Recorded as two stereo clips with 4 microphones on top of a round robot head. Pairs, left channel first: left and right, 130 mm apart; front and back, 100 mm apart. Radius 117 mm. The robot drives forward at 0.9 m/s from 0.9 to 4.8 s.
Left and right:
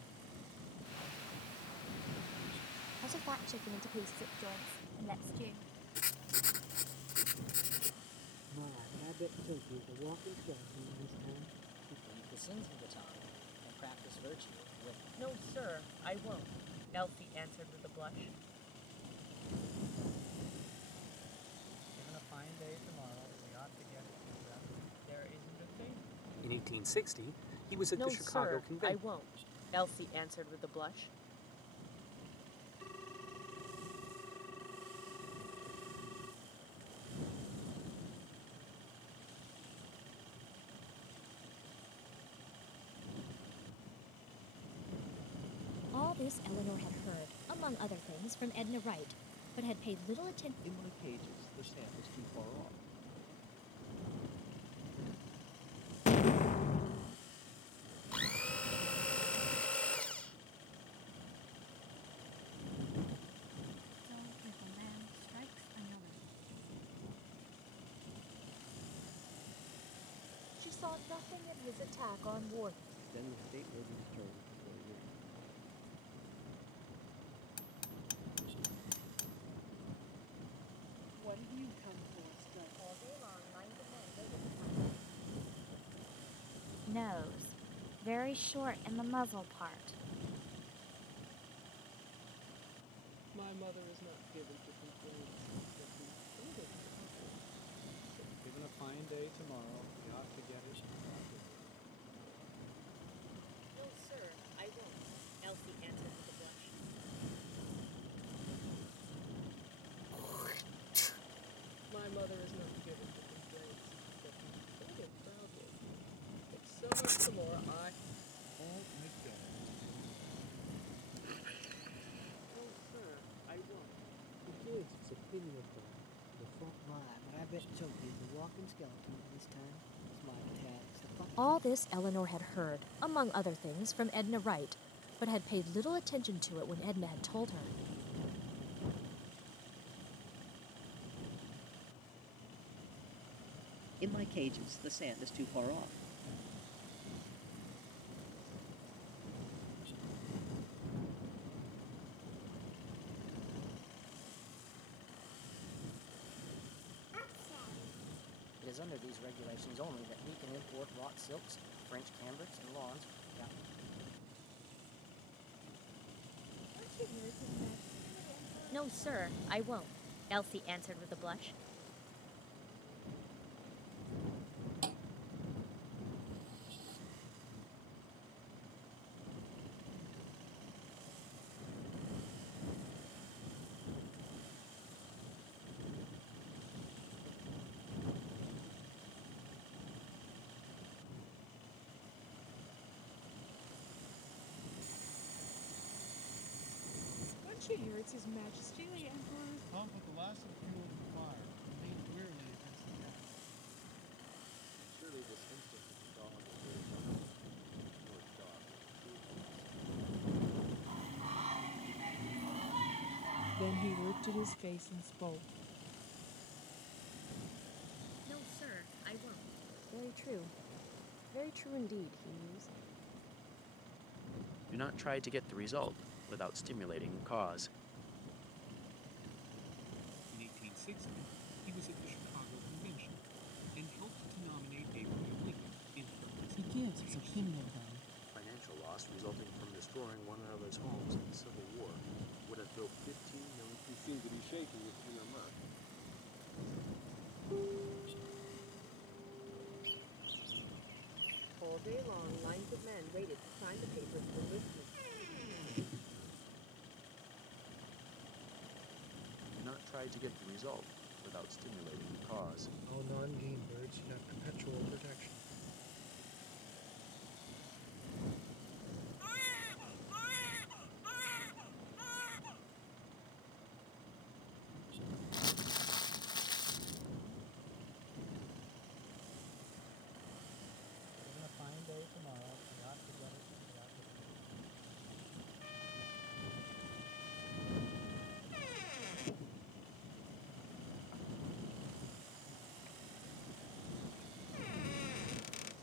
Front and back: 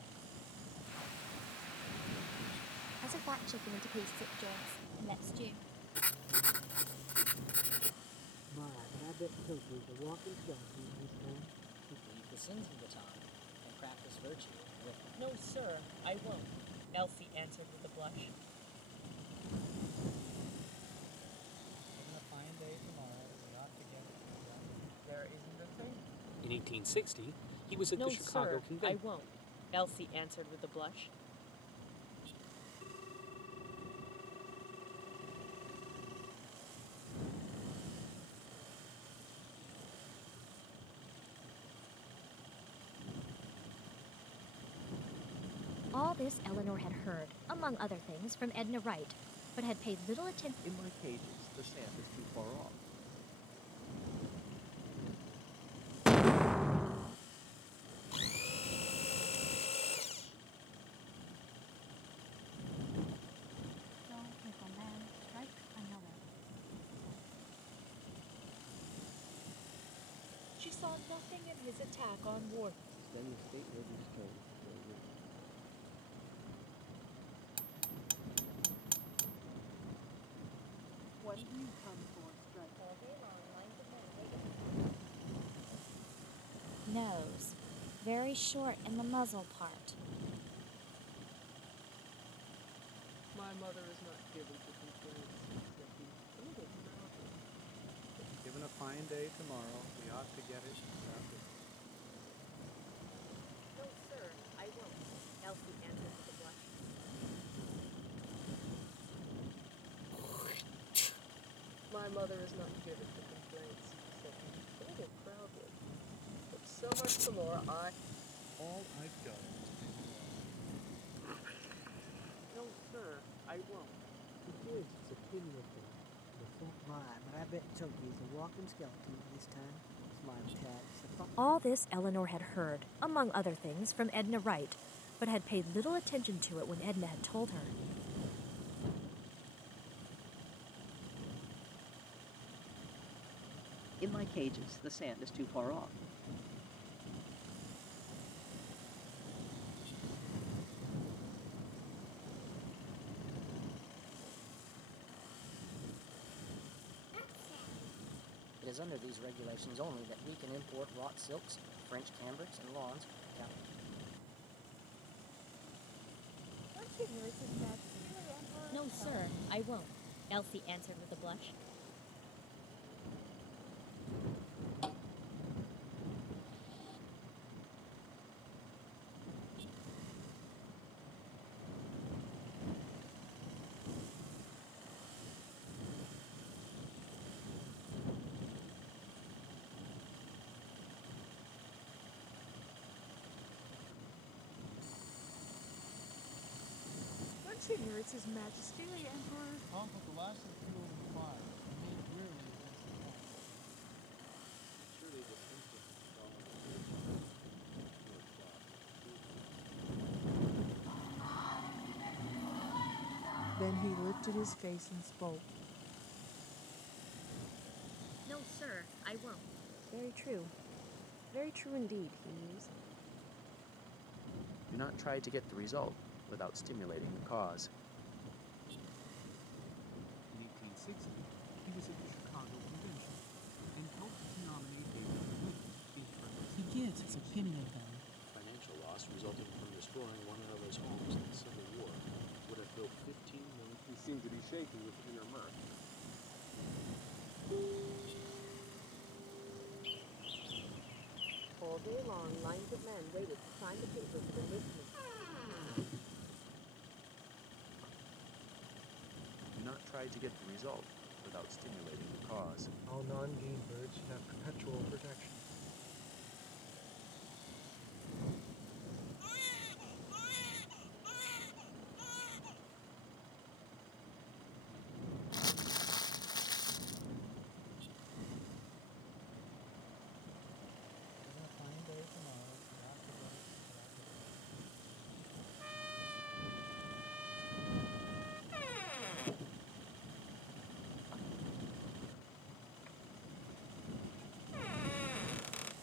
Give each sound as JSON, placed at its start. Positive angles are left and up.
{"t": 3.0, "sound": "a woman speaking", "azimuth_deg": -120}
{"t": 6.0, "sound": "writing", "azimuth_deg": 80}
{"t": 8.5, "sound": "a man speaking", "azimuth_deg": -65}
{"t": 12.1, "sound": "a man speaking", "azimuth_deg": 35}
{"t": 15.2, "sound": "a woman speaking", "azimuth_deg": 170}
{"t": 22.0, "sound": "a man speaking", "azimuth_deg": 180}
{"t": 25.0, "sound": "a woman speaking", "azimuth_deg": 125}
{"t": 26.4, "sound": "a man speaking", "azimuth_deg": 25}
{"t": 28.0, "sound": "a woman speaking", "azimuth_deg": 30}
{"t": 32.8, "sound": "a ringtone", "azimuth_deg": 15}
{"t": 45.9, "sound": "a woman speaking", "azimuth_deg": 80}
{"t": 50.6, "sound": "a man speaking", "azimuth_deg": 120}
{"t": 56.1, "sound": "an explosion", "azimuth_deg": 100}
{"t": 58.1, "sound": "a blender", "azimuth_deg": 10}
{"t": 64.0, "sound": "a woman speaking", "azimuth_deg": -95}
{"t": 70.6, "sound": "a woman speaking", "azimuth_deg": -155}
{"t": 72.9, "sound": "a man speaking", "azimuth_deg": -130}
{"t": 77.6, "sound": "hammering", "azimuth_deg": 150}
{"t": 81.2, "sound": "a woman speaking", "azimuth_deg": -75}
{"t": 82.8, "sound": "a woman speaking", "azimuth_deg": -175}
{"t": 86.9, "sound": "a woman speaking", "azimuth_deg": -170}
{"t": 93.3, "sound": "a woman speaking", "azimuth_deg": -85}
{"t": 98.4, "sound": "a man speaking", "azimuth_deg": 120}
{"t": 103.7, "sound": "a woman speaking", "azimuth_deg": -70}
{"t": 110.1, "sound": "throat clearing", "azimuth_deg": 25}
{"t": 111.9, "sound": "a woman speaking", "azimuth_deg": 125}
{"t": 116.9, "sound": "writing", "azimuth_deg": -15}
{"t": 118.6, "sound": "a man speaking", "azimuth_deg": 100}
{"t": 121.2, "sound": "a squeak", "azimuth_deg": -100}
{"t": 122.5, "sound": "a woman speaking", "azimuth_deg": 110}
{"t": 124.5, "sound": "a woman speaking", "azimuth_deg": -45}
{"t": 126.8, "sound": "a man speaking", "azimuth_deg": 65}
{"t": 131.4, "sound": "a woman speaking", "azimuth_deg": 55}
{"t": 144.0, "sound": "a man speaking", "azimuth_deg": -80}
{"t": 157.1, "sound": "a child speaking", "azimuth_deg": 20}
{"t": 158.6, "sound": "a man speaking", "azimuth_deg": 145}
{"t": 166.8, "sound": "a woman speaking", "azimuth_deg": 110}
{"t": 168.7, "sound": "a woman speaking", "azimuth_deg": -5}
{"t": 174.8, "sound": "a thud", "azimuth_deg": -80}
{"t": 194.8, "sound": "boiling", "azimuth_deg": -55}
{"t": 197.4, "sound": "a woman speaking", "azimuth_deg": 65}
{"t": 199.7, "sound": "a man speaking", "azimuth_deg": -125}
{"t": 204.8, "sound": "a man speaking", "azimuth_deg": -35}
{"t": 210.9, "sound": "singing", "azimuth_deg": -55}
{"t": 213.6, "sound": "a woman speaking", "azimuth_deg": 55}
{"t": 218.3, "sound": "a woman speaking", "azimuth_deg": 85}
{"t": 219.9, "sound": "a woman speaking", "azimuth_deg": 135}
{"t": 224.7, "sound": "a man speaking", "azimuth_deg": 0}
{"t": 230.3, "sound": "a man speaking", "azimuth_deg": -60}
{"t": 236.6, "sound": "a woman speaking", "azimuth_deg": -150}
{"t": 238.3, "sound": "a man speaking", "azimuth_deg": 25}
{"t": 243.9, "sound": "a man speaking", "azimuth_deg": 50}
{"t": 247.5, "sound": "a piano", "azimuth_deg": -150}
{"t": 249.8, "sound": "a bird", "azimuth_deg": -25}
{"t": 251.6, "sound": "a woman speaking", "azimuth_deg": -120}
{"t": 254.9, "sound": "a squeak", "azimuth_deg": -95}
{"t": 259.6, "sound": "a man speaking", "azimuth_deg": -135}
{"t": 262.9, "sound": "a man speaking", "azimuth_deg": -95}
{"t": 269.2, "sound": "a baby crying", "azimuth_deg": 15}
{"t": 275.3, "sound": "crumpling", "azimuth_deg": 40}
{"t": 281.2, "sound": "a man speaking", "azimuth_deg": -35}
{"t": 285.6, "sound": "a trumpet", "azimuth_deg": 105}
{"t": 288.5, "sound": "a squeak", "azimuth_deg": 80}